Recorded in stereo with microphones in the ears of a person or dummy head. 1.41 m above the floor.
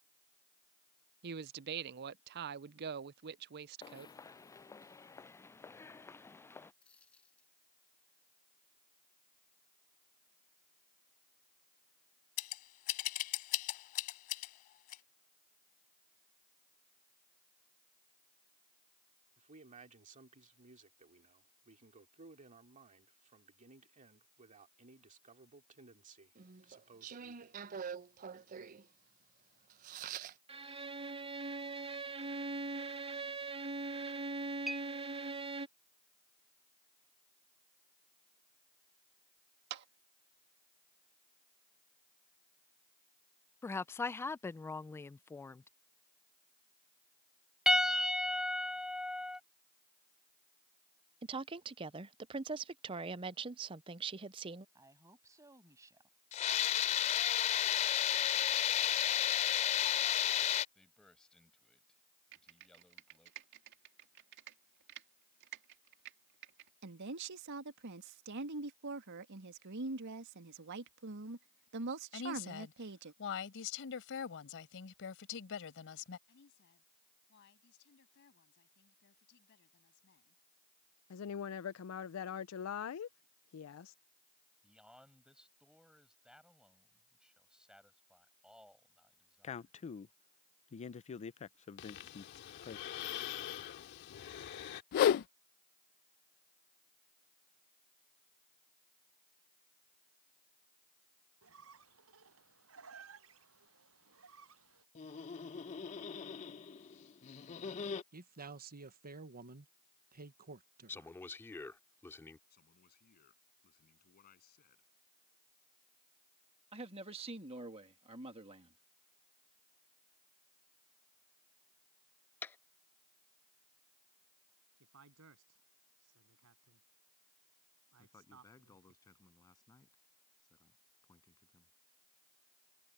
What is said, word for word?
He was debating what tie would go with which waistcoat. If we imagine some piece of music that we know, we can go through it in our mind from beginning to end without any discoverable tendency mm-hmm. to suppose... Chewing Apple Part three. Perhaps I have been wrongly informed. In talking together, the Princess Victoria mentioned something she had seen. I hope so, Michelle. They burst into it, with a yellow glow. And then she saw the prince standing before her in his green dress and his white plume, the most charming and he said, of pages. Why, these tender fair ones, I think, bear fatigue better than us men. And he said, Why, these tender fair ones, I think, bear fatigue better than us men. Has anyone ever come out of that arch alive? He asked. Beyond this door is that alone which shall satisfy all thy desires. Count two. Begin to feel the effects of Vincent's approach. If thou see a fair woman, pay court to her. Someone was here, listening. Someone was here, listening to what I said. I have never seen Norway, our motherland. If I durst, said the captain. I thought you bagged all those gentlemen last night, said I, pointing to them.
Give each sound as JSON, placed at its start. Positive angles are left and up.
{"t": 1.2, "sound": "a man speaking", "side_deg": -55}
{"t": 3.8, "sound": "footsteps", "side_deg": 25}
{"t": 6.8, "sound": "a dropped coin", "side_deg": 5}
{"t": 12.4, "sound": "scissors", "side_deg": 40}
{"t": 19.4, "sound": "a man speaking", "side_deg": -35}
{"t": 26.4, "sound": "chewing", "side_deg": -45}
{"t": 30.5, "sound": "a violin", "side_deg": -30}
{"t": 34.7, "sound": "a clink", "side_deg": 0}
{"t": 39.7, "sound": "a clap", "side_deg": -60}
{"t": 43.6, "sound": "a woman speaking", "side_deg": 15}
{"t": 47.7, "sound": "a piano", "side_deg": 0}
{"t": 51.2, "sound": "a woman speaking", "side_deg": -30}
{"t": 54.8, "sound": "a woman speaking", "side_deg": -20}
{"t": 56.3, "sound": "a scream", "side_deg": 35}
{"t": 60.8, "sound": "a man speaking", "side_deg": 0}
{"t": 62.3, "sound": "typing on a keyboard", "side_deg": -60}
{"t": 66.8, "sound": "a woman speaking", "side_deg": -60}
{"t": 72.1, "sound": "a woman speaking", "side_deg": 70}
{"t": 76.3, "sound": "a woman speaking", "side_deg": 60}
{"t": 81.1, "sound": "a woman speaking", "side_deg": 85}
{"t": 84.6, "sound": "a man speaking", "side_deg": 0}
{"t": 89.4, "sound": "a man speaking", "side_deg": 35}
{"t": 91.8, "sound": "breathing", "side_deg": 60}
{"t": 94.9, "sound": "a whoosh", "side_deg": 45}
{"t": 101.4, "sound": "a squeak", "side_deg": -80}
{"t": 105.0, "sound": "laughter", "side_deg": 40}
{"t": 108.1, "sound": "a man speaking", "side_deg": -45}
{"t": 110.9, "sound": "a man speaking", "side_deg": 10}
{"t": 112.5, "sound": "a man speaking", "side_deg": 50}
{"t": 116.7, "sound": "a man speaking", "side_deg": -30}
{"t": 122.4, "sound": "a clap", "side_deg": 10}
{"t": 124.8, "sound": "a man speaking", "side_deg": -75}
{"t": 128.0, "sound": "a man speaking", "side_deg": 20}